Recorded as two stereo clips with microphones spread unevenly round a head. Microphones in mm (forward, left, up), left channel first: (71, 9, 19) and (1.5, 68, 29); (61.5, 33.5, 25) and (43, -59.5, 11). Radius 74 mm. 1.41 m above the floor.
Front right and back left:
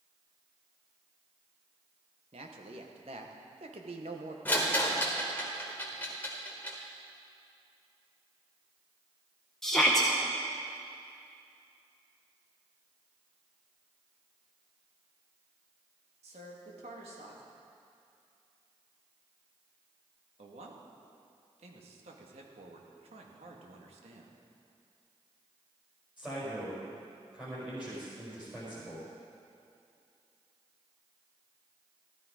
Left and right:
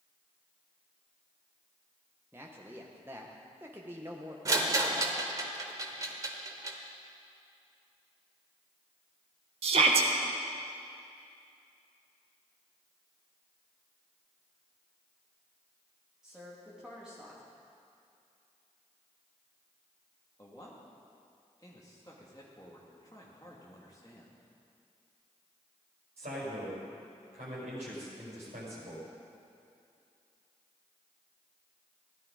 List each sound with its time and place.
2.3 s a man speaking: 175° right, 1.1 m
4.5 s a rattle: 110° right, 1.1 m
9.6 s a shout: 125° right, 1.4 m
16.2 s a woman speaking: 170° left, 2.5 m
20.4 s a man speaking: 145° left, 1.7 m
26.2 s a man speaking: 135° right, 5.5 m